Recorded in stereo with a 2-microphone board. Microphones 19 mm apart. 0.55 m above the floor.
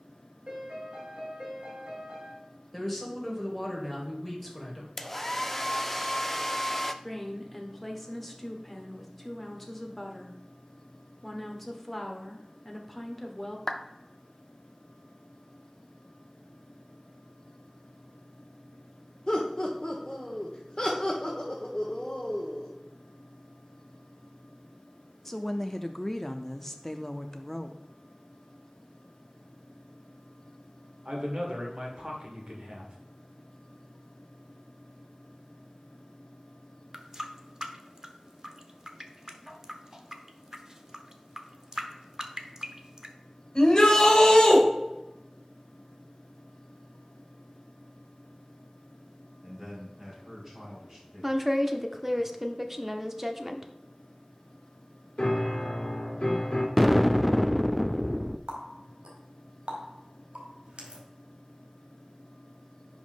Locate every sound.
0.5 s a piano: 55° right (ahead or behind), 3 m
2.7 s a woman speaking: centre (ahead or behind), 2.5 m
5.0 s a hair dryer: 15° left (ahead or behind), 0.5 m
7.0 s a woman speaking: 5° left (ahead or behind), 1.5 m
13.7 s a clap: 25° left (ahead or behind), 0.7 m
19.3 s laughter: 40° left (ahead or behind), 1.3 m
25.2 s a woman speaking: 15° left (ahead or behind), 0.6 m
31.1 s a man speaking: 55° right (ahead or behind), 2 m
36.9 s a running tap: 30° right (ahead or behind), 0.9 m
43.5 s a shout: 40° left (ahead or behind), 2 m
49.4 s a man speaking: 20° right (ahead or behind), 4.5 m
51.2 s a woman speaking: 20° right (ahead or behind), 0.9 m
55.2 s a piano: 55° left (ahead or behind), 1.7 m
56.8 s an explosion: 5° right (ahead or behind), 0.6 m
58.5 s a running tap: 80° right, 1.8 m